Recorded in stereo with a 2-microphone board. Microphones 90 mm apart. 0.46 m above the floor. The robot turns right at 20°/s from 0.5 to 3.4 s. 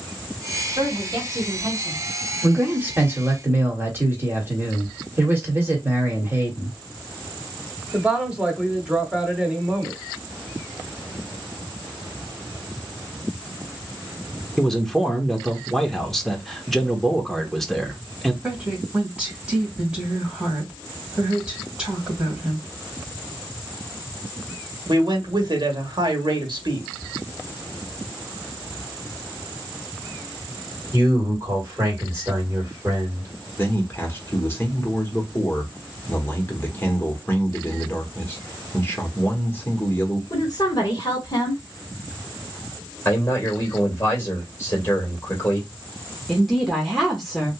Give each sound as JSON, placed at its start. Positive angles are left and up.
{"t": 0.8, "sound": "a woman speaking", "side_deg": -55, "distance_m": 2.0}
{"t": 2.4, "sound": "a man speaking", "side_deg": -20, "distance_m": 1.4}
{"t": 7.9, "sound": "a woman speaking", "side_deg": -10, "distance_m": 0.9}
{"t": 14.6, "sound": "a man speaking", "side_deg": 5, "distance_m": 0.8}
{"t": 18.4, "sound": "a woman speaking", "side_deg": -10, "distance_m": 2.0}
{"t": 24.9, "sound": "a man speaking", "side_deg": -55, "distance_m": 1.4}
{"t": 30.9, "sound": "a man speaking", "side_deg": -25, "distance_m": 2.0}
{"t": 33.6, "sound": "a man speaking", "side_deg": 25, "distance_m": 1.2}
{"t": 40.3, "sound": "a woman speaking", "side_deg": 50, "distance_m": 1.5}
{"t": 43.0, "sound": "a man speaking", "side_deg": 25, "distance_m": 2.5}
{"t": 46.3, "sound": "a woman speaking", "side_deg": 0, "distance_m": 1.0}